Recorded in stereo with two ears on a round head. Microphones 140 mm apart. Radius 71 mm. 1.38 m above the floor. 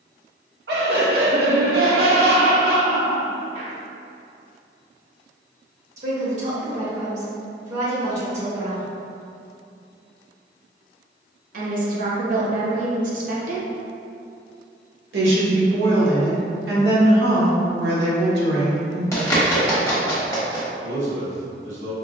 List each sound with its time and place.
0.7 s laughter: 75° right (ahead or behind), 1.1 m; by 3.7 s 60° right (ahead or behind), 2.5 m
6.0 s a woman speaking: 50° right (ahead or behind), 1.3 m
11.5 s a woman speaking: 55° right (ahead or behind), 0.7 m
15.1 s a woman speaking: 80° right, 1.1 m
19.1 s a bird: 20° left (ahead or behind), 1.0 m
20.8 s a man speaking: 50° right (ahead or behind), 1.4 m